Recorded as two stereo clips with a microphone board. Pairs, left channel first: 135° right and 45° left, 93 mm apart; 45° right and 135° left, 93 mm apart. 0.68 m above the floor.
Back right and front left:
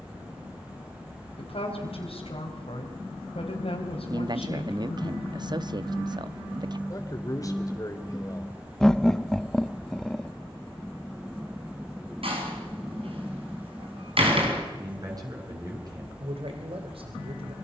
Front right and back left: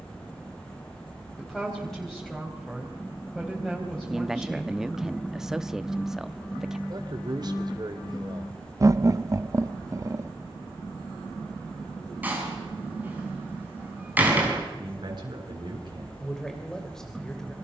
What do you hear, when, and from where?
1.4 s a woman speaking: 130° right, 4 m
4.1 s a man speaking: 50° left, 0.9 m
6.9 s a man speaking: 175° left, 3 m
8.8 s laughter: 145° left, 0.5 m
12.2 s a door slam: 65° left, 5.5 m
14.8 s a man speaking: 95° left, 7.5 m
16.2 s a man speaking: 40° left, 3 m